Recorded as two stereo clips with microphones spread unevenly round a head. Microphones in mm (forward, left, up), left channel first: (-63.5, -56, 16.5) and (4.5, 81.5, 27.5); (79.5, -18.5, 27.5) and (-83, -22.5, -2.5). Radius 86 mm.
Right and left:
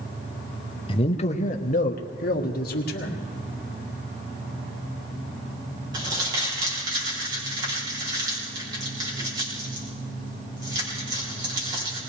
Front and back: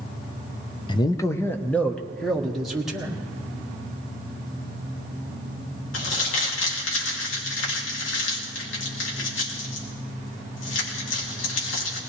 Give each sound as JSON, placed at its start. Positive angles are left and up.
{"t": 0.9, "sound": "a man speaking", "azimuth_deg": -65, "distance_m": 0.8}
{"t": 5.9, "sound": "crumpling", "azimuth_deg": -5, "distance_m": 3.5}